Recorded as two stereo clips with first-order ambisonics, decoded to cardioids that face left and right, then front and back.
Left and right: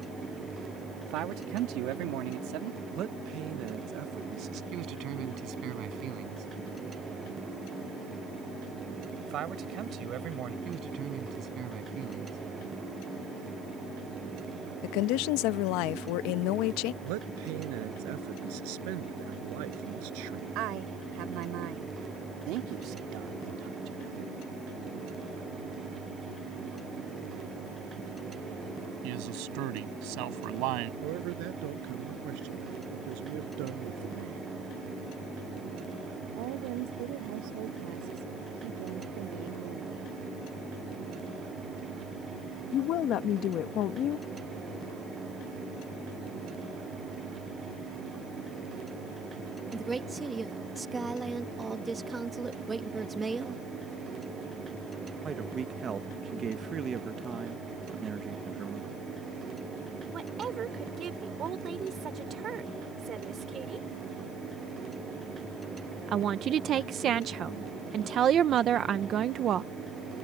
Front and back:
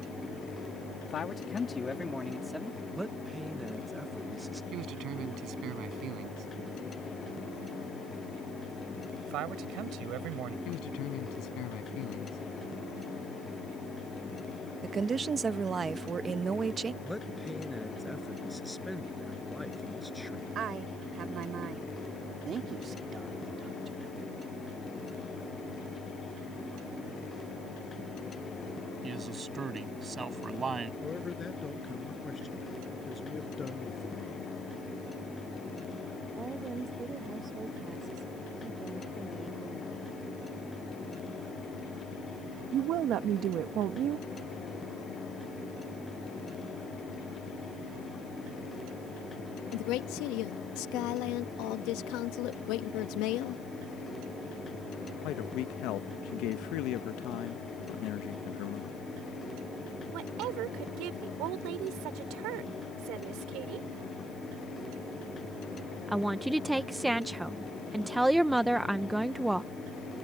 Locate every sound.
1.1 s a man speaking: 55° right; by 2.8 s 95° right
2.9 s a man speaking: 100° right
4.7 s a man speaking: 130° right
9.2 s a man speaking: 140° right
10.7 s a man speaking: 35° right
14.8 s a woman speaking: 110° left
17.0 s a man speaking: 85° right
20.6 s a woman speaking: 125° right
22.4 s a man speaking: 120° right
29.0 s a man speaking: 110° right
31.0 s a man speaking: 70° right
36.4 s a woman speaking: 105° right
42.7 s a woman speaking: 135° left
49.7 s a woman speaking: 20° right
55.2 s a man speaking: 30° right
60.1 s a woman speaking: 150° right
66.1 s a woman speaking: 95° right